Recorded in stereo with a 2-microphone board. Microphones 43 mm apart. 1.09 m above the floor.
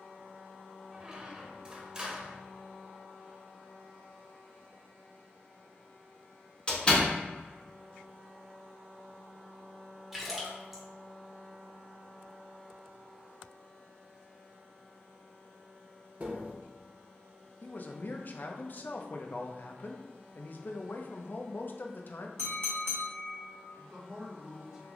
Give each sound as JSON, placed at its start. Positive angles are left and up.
{"t": 0.9, "sound": "a squeak", "side_deg": -20, "distance_m": 0.6}
{"t": 6.7, "sound": "a door slam", "side_deg": 25, "distance_m": 1.2}
{"t": 10.1, "sound": "a splash", "side_deg": -5, "distance_m": 1.2}
{"t": 16.2, "sound": "tapping", "side_deg": -35, "distance_m": 0.6}
{"t": 17.6, "sound": "a man speaking", "side_deg": 50, "distance_m": 0.5}
{"t": 22.4, "sound": "a clink", "side_deg": -65, "distance_m": 1.1}
{"t": 23.8, "sound": "a man speaking", "side_deg": -10, "distance_m": 1.7}